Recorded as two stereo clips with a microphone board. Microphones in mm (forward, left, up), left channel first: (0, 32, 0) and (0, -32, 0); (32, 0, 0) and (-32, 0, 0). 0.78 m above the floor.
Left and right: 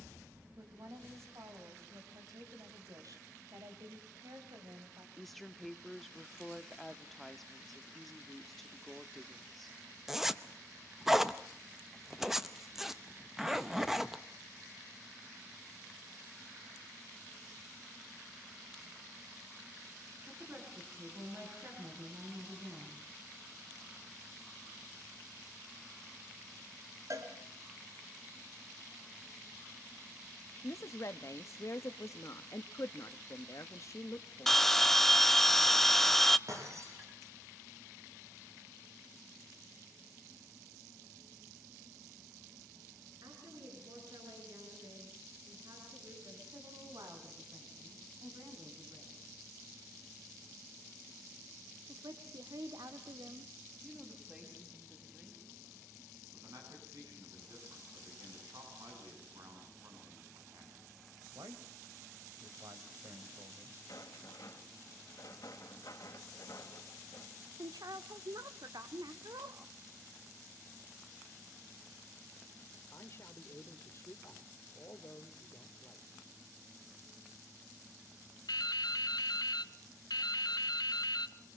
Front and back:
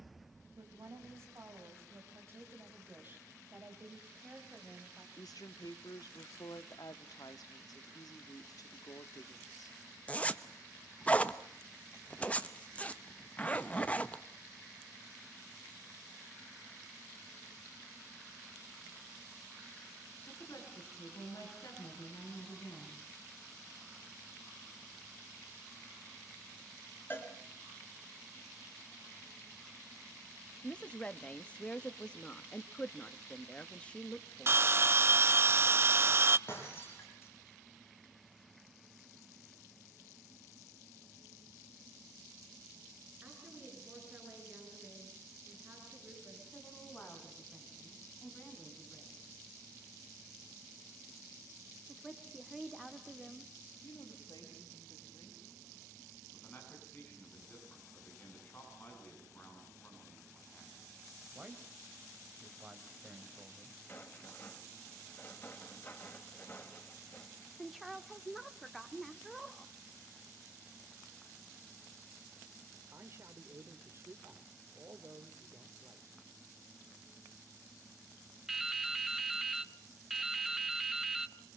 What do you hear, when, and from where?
0.6 s a woman speaking: 135° right, 5 m; by 5.1 s 110° right, 4.5 m
5.2 s a woman speaking: straight ahead, 1.5 m
10.1 s a zipper: 15° right, 1.0 m
20.2 s a woman speaking: 40° right, 9 m
27.1 s a cowbell: 55° right, 2.5 m
30.6 s a woman speaking: 70° left, 1.0 m
34.5 s a bell: 170° left, 0.6 m
36.5 s breaking glass: 55° right, 8 m
43.2 s a woman speaking: 110° right, 9 m
46.5 s a woman speaking: 70° right, 6.5 m
51.9 s a woman speaking: 90° right, 1.9 m
53.8 s a woman speaking: 15° right, 5 m
56.3 s a man speaking: 65° right, 8.5 m
61.3 s a man speaking: 105° right, 3.5 m
63.9 s a rattle: 60° left, 2 m
67.6 s a woman speaking: 90° right, 1.6 m
72.9 s a man speaking: 135° left, 2.5 m
78.5 s dripping: 95° left, 0.7 m